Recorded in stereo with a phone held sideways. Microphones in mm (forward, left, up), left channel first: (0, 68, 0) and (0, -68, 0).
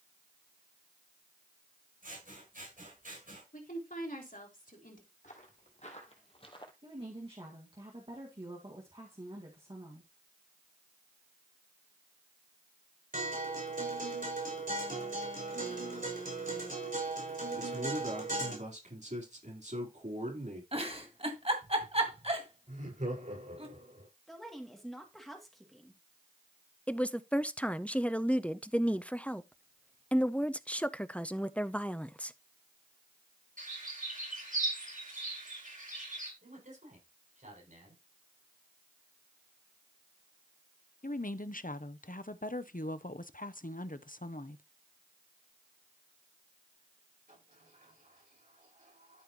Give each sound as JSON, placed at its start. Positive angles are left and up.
{"t": 2.0, "sound": "scissors", "side_deg": -75, "distance_m": 8.0}
{"t": 3.5, "sound": "a woman speaking", "side_deg": 90, "distance_m": 3.5}
{"t": 5.2, "sound": "footsteps", "side_deg": 65, "distance_m": 4.0}
{"t": 6.8, "sound": "a woman speaking", "side_deg": -35, "distance_m": 1.9}
{"t": 13.1, "sound": "a guitar", "side_deg": -75, "distance_m": 5.0}
{"t": 17.6, "sound": "a man speaking", "side_deg": -65, "distance_m": 4.0}
{"t": 20.7, "sound": "a giggle", "side_deg": -45, "distance_m": 1.9}
{"t": 22.7, "sound": "laughter", "side_deg": -65, "distance_m": 5.0}
{"t": 24.3, "sound": "a woman speaking", "side_deg": 0, "distance_m": 2.5}
{"t": 26.9, "sound": "a woman speaking", "side_deg": 10, "distance_m": 0.6}
{"t": 33.6, "sound": "a bird", "side_deg": -80, "distance_m": 9.0}
{"t": 36.4, "sound": "a man speaking", "side_deg": -70, "distance_m": 6.0}
{"t": 41.0, "sound": "a woman speaking", "side_deg": 80, "distance_m": 0.6}
{"t": 47.3, "sound": "a sliding door", "side_deg": -80, "distance_m": 5.5}